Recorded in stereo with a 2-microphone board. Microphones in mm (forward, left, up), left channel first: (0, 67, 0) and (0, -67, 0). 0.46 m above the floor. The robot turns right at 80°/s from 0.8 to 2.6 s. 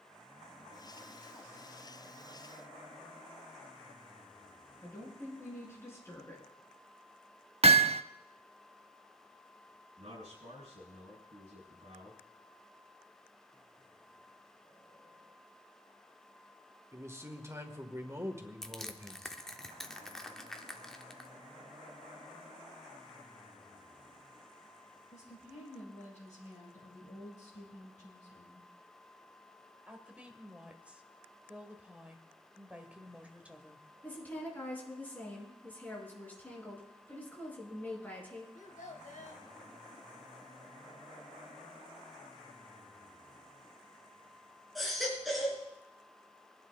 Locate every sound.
4.8 s a woman speaking: 20° left (ahead or behind), 6 m
7.6 s hammering: 50° right (ahead or behind), 0.5 m
10.0 s a man speaking: 55° right (ahead or behind), 5.5 m
16.9 s a man speaking: 20° right (ahead or behind), 1.7 m
18.6 s crushing: 5° left (ahead or behind), 0.9 m
25.1 s a woman speaking: 65° left (ahead or behind), 3 m
29.9 s a woman speaking: 10° right (ahead or behind), 1.5 m
34.0 s a woman speaking: 15° left (ahead or behind), 5 m
38.5 s a child speaking: 70° left (ahead or behind), 2 m
44.8 s a baby crying: centre (ahead or behind), 5 m